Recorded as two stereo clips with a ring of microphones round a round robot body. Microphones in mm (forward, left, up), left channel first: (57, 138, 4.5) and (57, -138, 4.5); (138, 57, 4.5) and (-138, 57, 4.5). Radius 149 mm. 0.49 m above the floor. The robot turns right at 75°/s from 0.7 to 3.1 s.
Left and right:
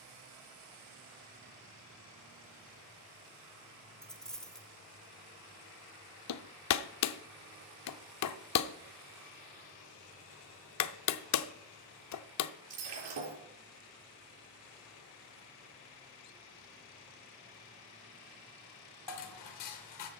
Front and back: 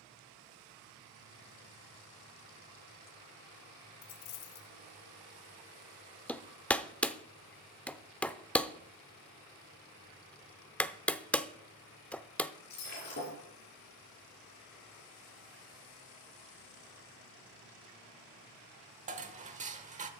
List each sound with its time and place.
4.0 s a dropped coin: straight ahead, 1.0 m
6.3 s hammering: 85° left, 0.5 m
12.7 s breaking glass: 60° right, 6 m
19.1 s dishes clattering: 120° left, 1.0 m